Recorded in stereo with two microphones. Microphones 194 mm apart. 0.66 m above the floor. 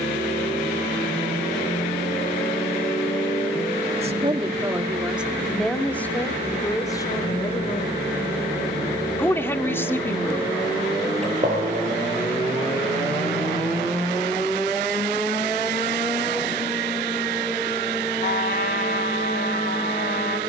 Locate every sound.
4.0 s a woman speaking: 35° right (ahead or behind), 1.6 m; by 8.1 s 25° left (ahead or behind), 3.5 m
9.1 s a woman speaking: 10° left (ahead or behind), 1.8 m
11.2 s a gunshot: 35° right (ahead or behind), 6.5 m
18.2 s a trumpet: 55° left (ahead or behind), 2.5 m